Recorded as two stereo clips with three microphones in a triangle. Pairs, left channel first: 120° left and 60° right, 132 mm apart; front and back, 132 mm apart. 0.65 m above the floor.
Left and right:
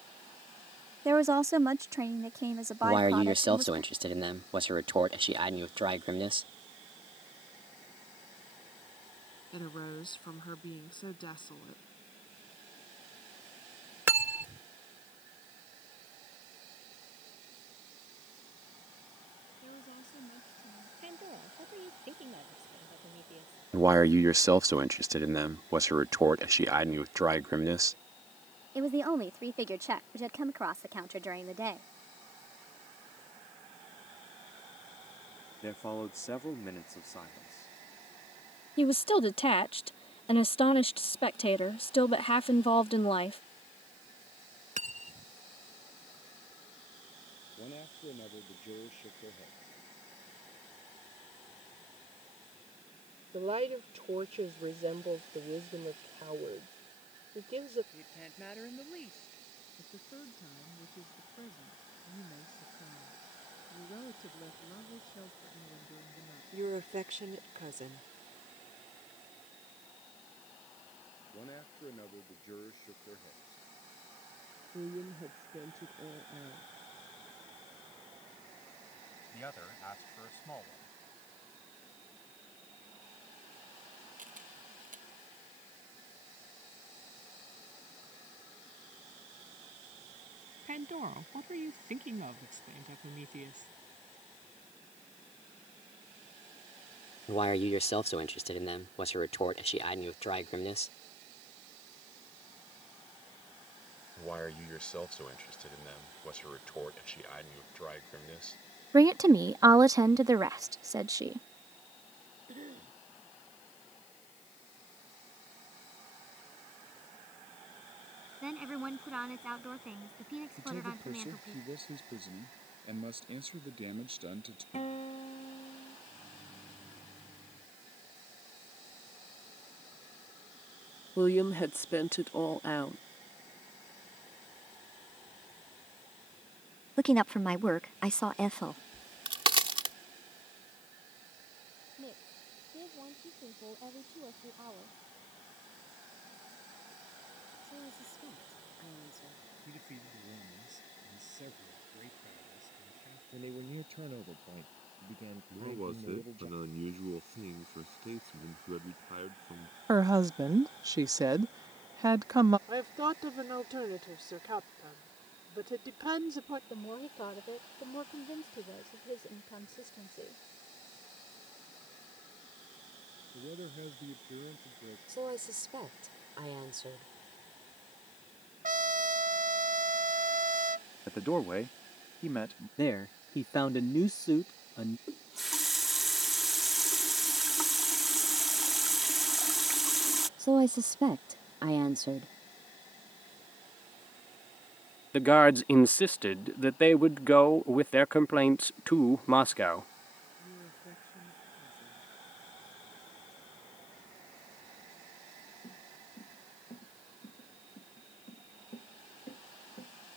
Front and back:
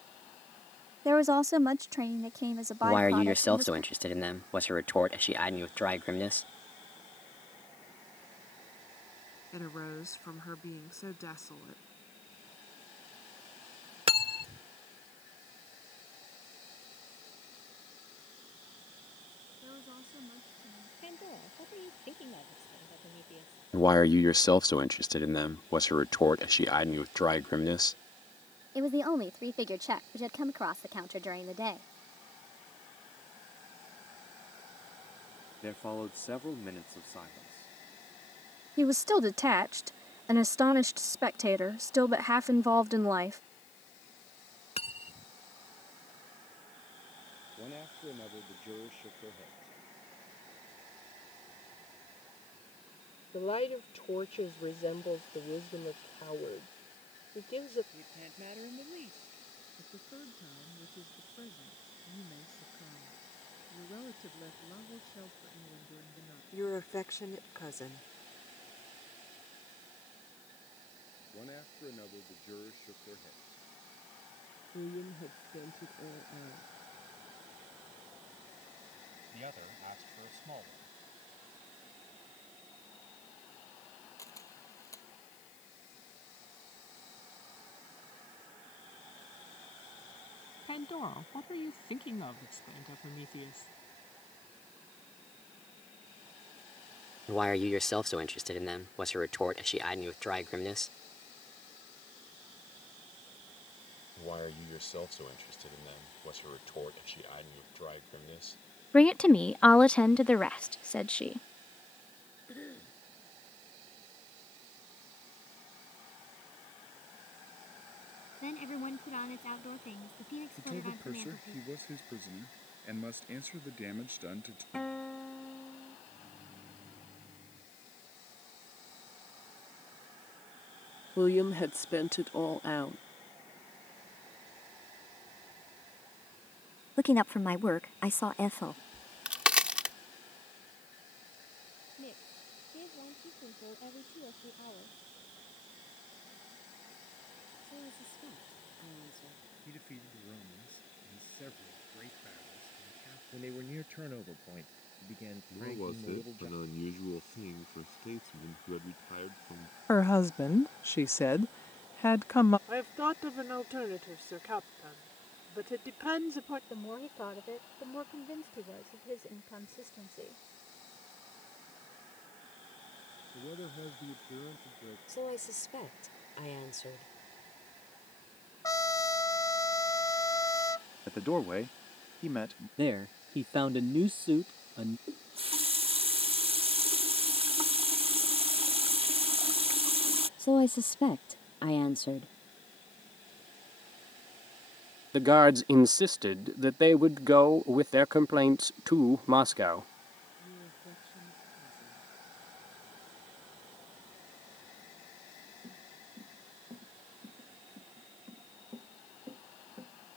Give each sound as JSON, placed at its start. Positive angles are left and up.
{"t": 1.1, "sound": "a woman speaking", "azimuth_deg": -120}
{"t": 2.8, "sound": "a man speaking", "azimuth_deg": -70}
{"t": 9.5, "sound": "a woman speaking", "azimuth_deg": 65}
{"t": 14.1, "sound": "cutlery clinking", "azimuth_deg": -135}
{"t": 19.6, "sound": "a woman speaking", "azimuth_deg": 125}
{"t": 21.0, "sound": "a woman speaking", "azimuth_deg": -35}
{"t": 23.7, "sound": "a man speaking", "azimuth_deg": -20}
{"t": 28.8, "sound": "a woman speaking", "azimuth_deg": -120}
{"t": 35.6, "sound": "a man speaking", "azimuth_deg": 65}
{"t": 38.8, "sound": "a woman speaking", "azimuth_deg": 125}
{"t": 44.8, "sound": "cutlery clinking", "azimuth_deg": -40}
{"t": 47.6, "sound": "a man speaking", "azimuth_deg": 95}
{"t": 53.3, "sound": "a woman speaking", "azimuth_deg": -30}
{"t": 57.9, "sound": "a woman speaking", "azimuth_deg": -155}
{"t": 59.8, "sound": "a woman speaking", "azimuth_deg": 60}
{"t": 66.5, "sound": "a woman speaking", "azimuth_deg": -65}
{"t": 71.3, "sound": "a man speaking", "azimuth_deg": 60}
{"t": 74.7, "sound": "a woman speaking", "azimuth_deg": 5}
{"t": 79.3, "sound": "a man speaking", "azimuth_deg": -165}
{"t": 84.2, "sound": "a camera shutter", "azimuth_deg": -65}
{"t": 90.7, "sound": "a woman speaking", "azimuth_deg": -45}
{"t": 97.3, "sound": "a man speaking", "azimuth_deg": 85}
{"t": 104.2, "sound": "a man speaking", "azimuth_deg": 40}
{"t": 108.9, "sound": "a woman speaking", "azimuth_deg": -70}
{"t": 112.5, "sound": "a cough", "azimuth_deg": -75}
{"t": 118.4, "sound": "a woman speaking", "azimuth_deg": 25}
{"t": 120.6, "sound": "a man speaking", "azimuth_deg": -105}
{"t": 124.7, "sound": "a guitar", "azimuth_deg": 85}
{"t": 126.1, "sound": "a microwave", "azimuth_deg": -160}
{"t": 131.2, "sound": "a woman speaking", "azimuth_deg": 60}
{"t": 137.0, "sound": "a woman speaking", "azimuth_deg": 45}
{"t": 138.9, "sound": "a crack", "azimuth_deg": -100}
{"t": 142.0, "sound": "a woman speaking", "azimuth_deg": -5}
{"t": 147.6, "sound": "a woman speaking", "azimuth_deg": 55}
{"t": 149.7, "sound": "a man speaking", "azimuth_deg": -80}
{"t": 153.3, "sound": "a man speaking", "azimuth_deg": -105}
{"t": 155.5, "sound": "a man speaking", "azimuth_deg": -25}
{"t": 159.9, "sound": "a woman speaking", "azimuth_deg": -45}
{"t": 162.7, "sound": "a woman speaking", "azimuth_deg": -110}
{"t": 166.7, "sound": "a woman speaking", "azimuth_deg": 70}
{"t": 173.3, "sound": "a man speaking", "azimuth_deg": -45}
{"t": 175.1, "sound": "a woman speaking", "azimuth_deg": -15}
{"t": 178.6, "sound": "a trumpet", "azimuth_deg": -65}
{"t": 181.1, "sound": "a man speaking", "azimuth_deg": 65}
{"t": 182.8, "sound": "a man speaking", "azimuth_deg": 165}
{"t": 185.1, "sound": "a running tap", "azimuth_deg": -150}
{"t": 190.4, "sound": "a woman speaking", "azimuth_deg": -20}
{"t": 195.1, "sound": "a man speaking", "azimuth_deg": -175}
{"t": 200.4, "sound": "a woman speaking", "azimuth_deg": 45}
{"t": 205.6, "sound": "footsteps", "azimuth_deg": 155}